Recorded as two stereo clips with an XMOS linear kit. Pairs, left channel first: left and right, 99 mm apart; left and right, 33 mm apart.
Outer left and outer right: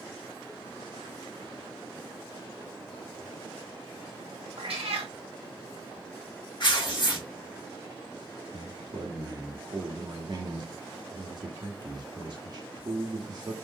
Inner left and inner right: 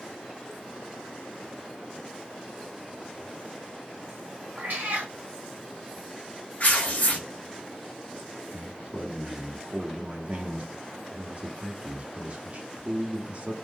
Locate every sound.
4.6 s a cat meowing: 80° right, 1.9 m
6.6 s tearing paper: 50° left (ahead or behind), 1.4 m
8.5 s a man speaking: 45° right (ahead or behind), 0.9 m